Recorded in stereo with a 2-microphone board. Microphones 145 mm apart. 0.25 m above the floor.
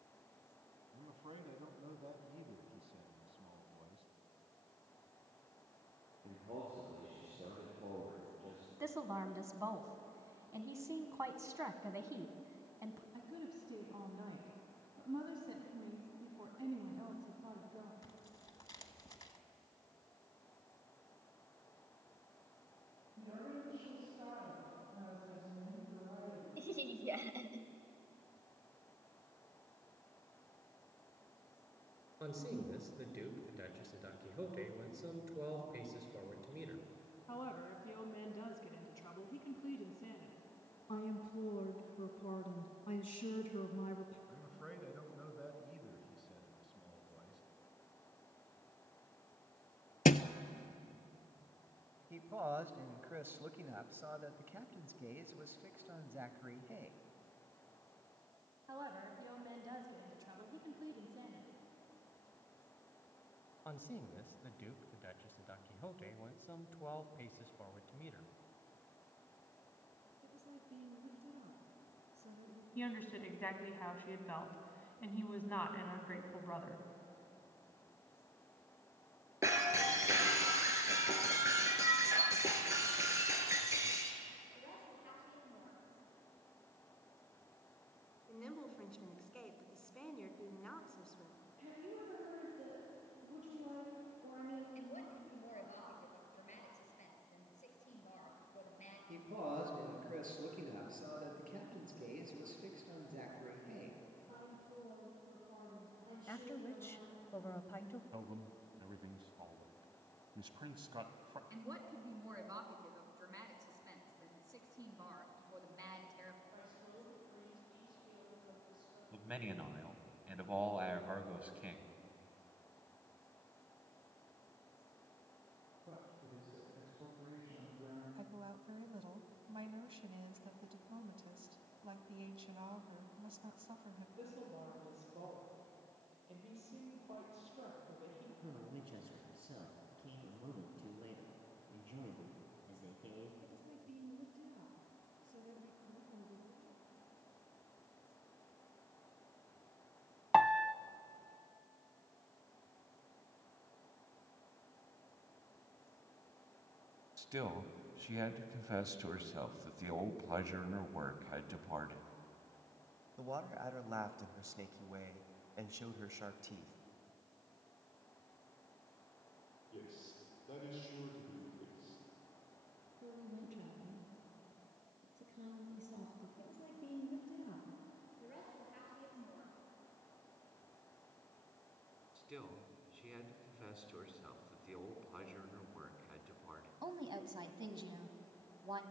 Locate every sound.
0.9 s a man speaking: 45° right (ahead or behind), 1.7 m
6.2 s a man speaking: 45° right (ahead or behind), 5.5 m
8.8 s a woman speaking: 20° right (ahead or behind), 1.9 m
13.1 s a woman speaking: 35° right (ahead or behind), 2 m
18.0 s tearing paper: 30° left (ahead or behind), 1.5 m
23.2 s a woman speaking: 35° right (ahead or behind), 10 m
26.6 s a woman speaking: 20° right (ahead or behind), 1.1 m
32.2 s a man speaking: 20° right (ahead or behind), 4 m
37.3 s a woman speaking: 25° left (ahead or behind), 1.7 m
40.9 s a woman speaking: 45° left (ahead or behind), 2 m
44.3 s a man speaking: centre (ahead or behind), 2.5 m
50.0 s a thud: 75° left (ahead or behind), 0.7 m
52.1 s a man speaking: 15° right (ahead or behind), 1.1 m
58.7 s a woman speaking: 25° right (ahead or behind), 2.0 m
63.6 s a man speaking: 15° left (ahead or behind), 1.0 m
70.2 s a woman speaking: 50° right (ahead or behind), 3 m
72.8 s a woman speaking: 15° left (ahead or behind), 2 m
79.4 s breaking glass: 20° right (ahead or behind), 2.5 m
84.5 s a woman speaking: 15° right (ahead or behind), 7 m
88.3 s a woman speaking: 5° left (ahead or behind), 2 m
91.6 s a woman speaking: 65° right (ahead or behind), 5.5 m
94.8 s a woman speaking: 60° left (ahead or behind), 3.5 m
99.1 s a man speaking: 70° right (ahead or behind), 5.5 m
104.3 s a woman speaking: 35° right (ahead or behind), 6 m
106.3 s a woman speaking: 20° left (ahead or behind), 1.1 m
108.1 s a man speaking: 35° right (ahead or behind), 1.2 m
111.5 s a woman speaking: 25° right (ahead or behind), 3.5 m
116.5 s a woman speaking: 35° right (ahead or behind), 9.5 m
119.1 s a man speaking: 10° right (ahead or behind), 1.8 m
125.9 s a man speaking: 30° right (ahead or behind), 9.5 m
128.2 s a woman speaking: 40° right (ahead or behind), 1.4 m
134.2 s a woman speaking: 45° right (ahead or behind), 7.5 m
138.4 s a man speaking: 45° right (ahead or behind), 2.5 m
143.4 s a woman speaking: 65° right (ahead or behind), 4 m
150.3 s a piano: 5° right (ahead or behind), 0.5 m
157.2 s a man speaking: 25° right (ahead or behind), 1.1 m
163.2 s a man speaking: 25° right (ahead or behind), 1.0 m
169.7 s a man speaking: 40° left (ahead or behind), 7 m
173.0 s a woman speaking: 60° right (ahead or behind), 3.5 m
176.4 s a woman speaking: 35° left (ahead or behind), 4 m
178.2 s a woman speaking: 5° right (ahead or behind), 5 m
182.2 s a man speaking: 5° right (ahead or behind), 2.5 m
186.8 s a woman speaking: 35° right (ahead or behind), 1.6 m